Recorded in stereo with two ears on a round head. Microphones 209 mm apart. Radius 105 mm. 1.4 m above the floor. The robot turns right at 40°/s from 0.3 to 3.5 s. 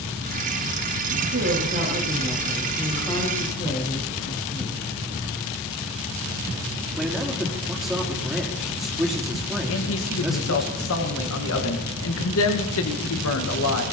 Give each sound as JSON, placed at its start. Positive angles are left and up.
{"t": 1.3, "sound": "a woman speaking", "azimuth_deg": -55, "distance_m": 2.5}
{"t": 7.0, "sound": "a man speaking", "side_deg": 0, "distance_m": 4.0}
{"t": 9.7, "sound": "a man speaking", "side_deg": 65, "distance_m": 1.9}